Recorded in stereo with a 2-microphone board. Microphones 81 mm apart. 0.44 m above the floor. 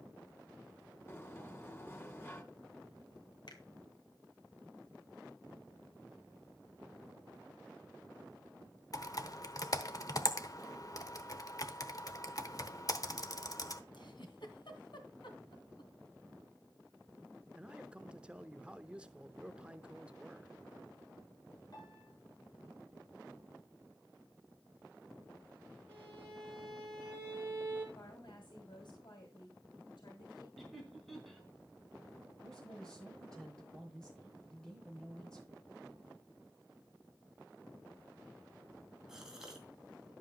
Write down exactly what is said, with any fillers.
And I have come to tell you how useful your pine cones were. Farmer Lassie rose quietly and turned the key. Roosevelt was so intent upon his thought that he gave him no answer.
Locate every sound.
1.1 s a sliding door: 30° left (ahead or behind), 2.0 m
3.5 s a finger snap: 60° left (ahead or behind), 2 m
8.9 s typing on a keyboard: 45° left (ahead or behind), 1.0 m
13.9 s a giggle: 70° left (ahead or behind), 2 m
17.6 s a man speaking: 15° right (ahead or behind), 0.8 m
21.7 s a piano: 50° left (ahead or behind), 8 m
25.9 s a violin: 30° right (ahead or behind), 5 m
27.9 s a woman speaking: 65° left (ahead or behind), 3 m
30.6 s laughter: centre (ahead or behind), 5.5 m
32.3 s a man speaking: 10° left (ahead or behind), 7.5 m
39.1 s a gasp: 5° right (ahead or behind), 2.5 m